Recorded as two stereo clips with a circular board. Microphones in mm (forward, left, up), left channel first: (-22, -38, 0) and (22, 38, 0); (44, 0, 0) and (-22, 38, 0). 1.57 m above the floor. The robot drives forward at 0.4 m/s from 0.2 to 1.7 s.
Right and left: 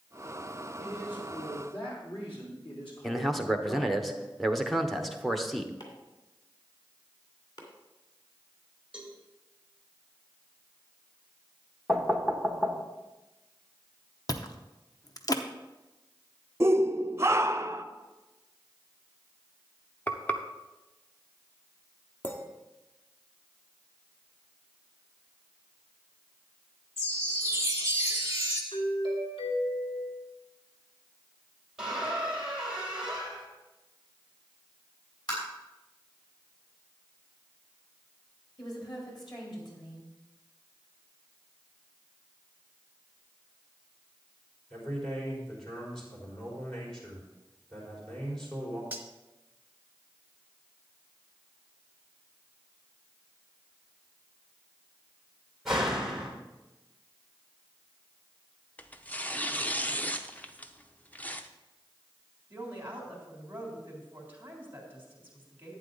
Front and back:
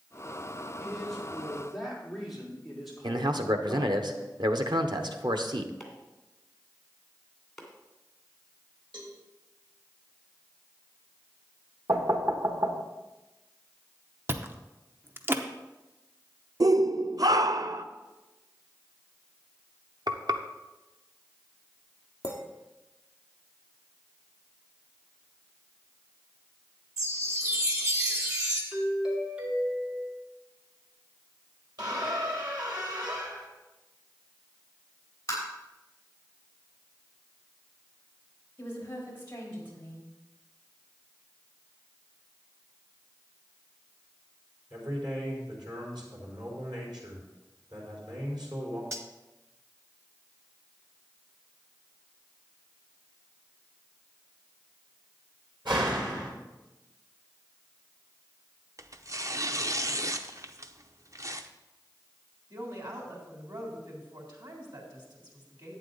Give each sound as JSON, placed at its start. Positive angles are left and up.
{"t": 0.8, "sound": "a man speaking", "azimuth_deg": -115, "distance_m": 5.0}
{"t": 3.0, "sound": "a man speaking", "azimuth_deg": 150, "distance_m": 1.1}
{"t": 5.8, "sound": "chopping", "azimuth_deg": -115, "distance_m": 2.5}
{"t": 8.9, "sound": "a cowbell", "azimuth_deg": 140, "distance_m": 2.5}
{"t": 11.9, "sound": "knocking", "azimuth_deg": 160, "distance_m": 1.2}
{"t": 14.3, "sound": "chewing", "azimuth_deg": -155, "distance_m": 0.8}
{"t": 16.6, "sound": "a shout", "azimuth_deg": 120, "distance_m": 0.6}
{"t": 20.1, "sound": "frying", "azimuth_deg": 170, "distance_m": 0.9}
{"t": 22.2, "sound": "a clink", "azimuth_deg": -55, "distance_m": 2.5}
{"t": 27.0, "sound": "a chime", "azimuth_deg": 115, "distance_m": 1.8}
{"t": 28.7, "sound": "a doorbell", "azimuth_deg": -130, "distance_m": 2.5}
{"t": 31.8, "sound": "a squeak", "azimuth_deg": 145, "distance_m": 3.5}
{"t": 35.3, "sound": "tapping", "azimuth_deg": -80, "distance_m": 5.5}
{"t": 38.6, "sound": "a woman speaking", "azimuth_deg": -90, "distance_m": 4.0}
{"t": 44.7, "sound": "a man speaking", "azimuth_deg": 160, "distance_m": 4.5}
{"t": 48.9, "sound": "cutlery clinking", "azimuth_deg": 120, "distance_m": 1.1}
{"t": 55.6, "sound": "a door slam", "azimuth_deg": 150, "distance_m": 3.5}
{"t": 58.8, "sound": "tearing paper", "azimuth_deg": 175, "distance_m": 0.6}
{"t": 62.5, "sound": "a woman speaking", "azimuth_deg": 130, "distance_m": 3.5}